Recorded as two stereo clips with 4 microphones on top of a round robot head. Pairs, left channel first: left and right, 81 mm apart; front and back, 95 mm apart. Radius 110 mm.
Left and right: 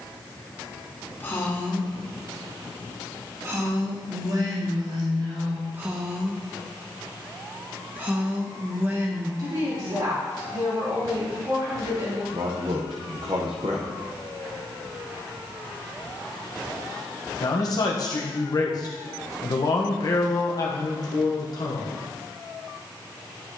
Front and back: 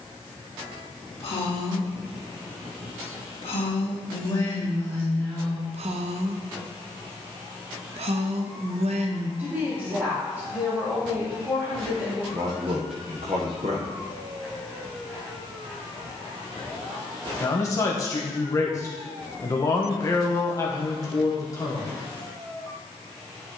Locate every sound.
1.2 s a woman speaking: 30° left, 2 m; by 5.6 s 70° right, 3 m
5.7 s a woman speaking: 160° right, 0.7 m
9.4 s a woman speaking: 110° right, 3.5 m
12.3 s a man speaking: 135° right, 0.8 m
17.4 s a man speaking: 55° left, 1.1 m